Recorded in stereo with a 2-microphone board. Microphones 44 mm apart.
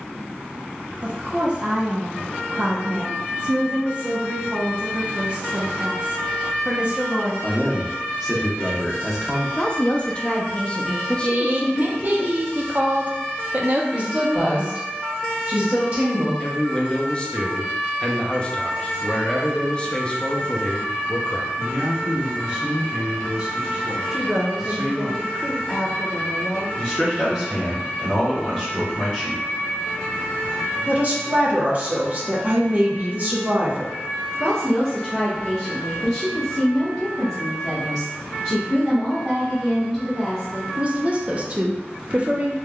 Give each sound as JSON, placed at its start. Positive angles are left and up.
{"t": 1.0, "sound": "a woman speaking", "side_deg": -25, "distance_m": 0.7}
{"t": 7.4, "sound": "a man speaking", "side_deg": -10, "distance_m": 1.1}
{"t": 9.6, "sound": "a woman speaking", "side_deg": 25, "distance_m": 0.5}
{"t": 11.2, "sound": "a woman speaking", "side_deg": -40, "distance_m": 0.6}
{"t": 13.9, "sound": "a woman speaking", "side_deg": -30, "distance_m": 1.8}
{"t": 16.4, "sound": "a man speaking", "side_deg": 25, "distance_m": 0.6}
{"t": 21.6, "sound": "a man speaking", "side_deg": -20, "distance_m": 1.4}
{"t": 24.1, "sound": "a woman speaking", "side_deg": -10, "distance_m": 0.9}
{"t": 26.8, "sound": "a man speaking", "side_deg": -20, "distance_m": 1.1}
{"t": 30.9, "sound": "a woman speaking", "side_deg": -35, "distance_m": 1.0}
{"t": 34.4, "sound": "a woman speaking", "side_deg": 0, "distance_m": 1.4}
{"t": 40.8, "sound": "a woman speaking", "side_deg": -30, "distance_m": 0.6}